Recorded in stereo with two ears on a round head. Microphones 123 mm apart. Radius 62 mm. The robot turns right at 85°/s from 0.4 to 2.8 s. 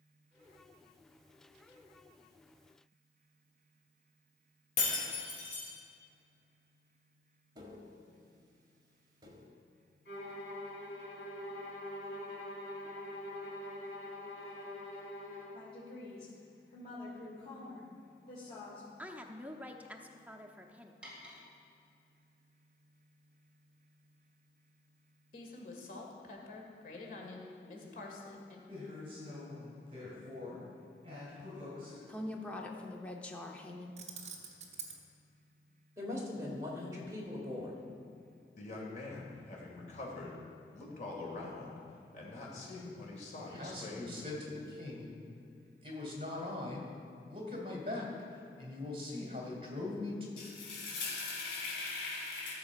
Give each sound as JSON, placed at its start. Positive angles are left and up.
{"t": 4.8, "sound": "breaking glass", "side_deg": 50, "distance_m": 4.0}
{"t": 7.5, "sound": "tapping", "side_deg": -30, "distance_m": 1.3}
{"t": 10.1, "sound": "a violin", "side_deg": 70, "distance_m": 4.0}
{"t": 15.5, "sound": "a woman speaking", "side_deg": 40, "distance_m": 2.0}
{"t": 19.0, "sound": "a woman speaking", "side_deg": -10, "distance_m": 0.7}
{"t": 21.0, "sound": "cutlery clinking", "side_deg": -5, "distance_m": 1.8}
{"t": 25.3, "sound": "a woman speaking", "side_deg": 60, "distance_m": 2.0}
{"t": 28.7, "sound": "a woman speaking", "side_deg": -40, "distance_m": 3.5}
{"t": 32.1, "sound": "a woman speaking", "side_deg": 10, "distance_m": 0.9}
{"t": 34.0, "sound": "keys jangling", "side_deg": -45, "distance_m": 1.0}
{"t": 36.0, "sound": "a woman speaking", "side_deg": -20, "distance_m": 2.0}
{"t": 38.6, "sound": "a man speaking", "side_deg": 55, "distance_m": 2.5}
{"t": 43.4, "sound": "a man speaking", "side_deg": -40, "distance_m": 2.5}
{"t": 50.4, "sound": "frying", "side_deg": 80, "distance_m": 2.5}